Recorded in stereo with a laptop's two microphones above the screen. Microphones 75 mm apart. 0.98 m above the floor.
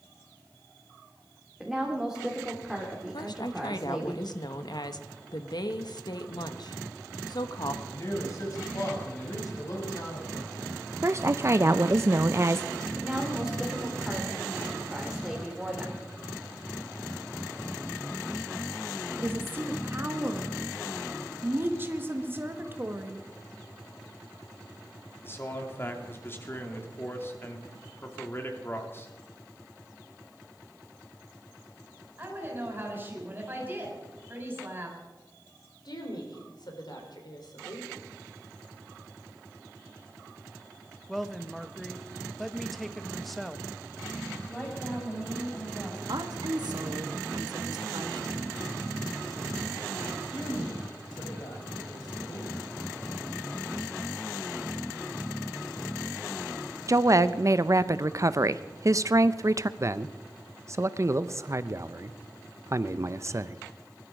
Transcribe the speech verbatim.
But now the most difficult part of the First enterprise. First I tried out what is known as the Bay State Lunch, so-called. First I tried out what is known as. Now the most difficult part of the enterprise lay before them. Is a sea owl, nature's observatory. The solid fact was bestrewn with quartz and porphyritic rocks. I wouldn't know how to shoot one if I did. Pretty slap. Dear me, said the doctor innocently. Well then, Marguerite, let me take it myself. Right now, the name of the art and soul of this time. Joeg made a rapid recovery. His strength returned. Then, selecting a little side gallery, I made my essay.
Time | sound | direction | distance
1.6 | a woman speaking | centre (ahead or behind) | 3 m
3.1 | a woman speaking | 65° left (ahead or behind) | 1.2 m
7.8 | a man speaking | 50° left (ahead or behind) | 6.5 m
11.0 | a woman speaking | 35° right (ahead or behind) | 0.5 m
13.0 | a woman speaking | 10° right (ahead or behind) | 3 m
19.2 | a woman speaking | 30° right (ahead or behind) | 1.4 m
25.2 | a man speaking | 35° left (ahead or behind) | 2.5 m
32.2 | a woman speaking | 25° right (ahead or behind) | 4.5 m
35.9 | a woman speaking | 70° left (ahead or behind) | 4.5 m
41.1 | a man speaking | centre (ahead or behind) | 0.7 m
44.5 | a woman speaking | 15° left (ahead or behind) | 5.5 m
46.1 | a woman speaking | 70° right (ahead or behind) | 1.6 m
50.3 | a woman speaking | 80° left | 4.5 m
56.9 | a woman speaking | 45° right (ahead or behind) | 0.5 m
59.8 | a man speaking | 40° right (ahead or behind) | 0.5 m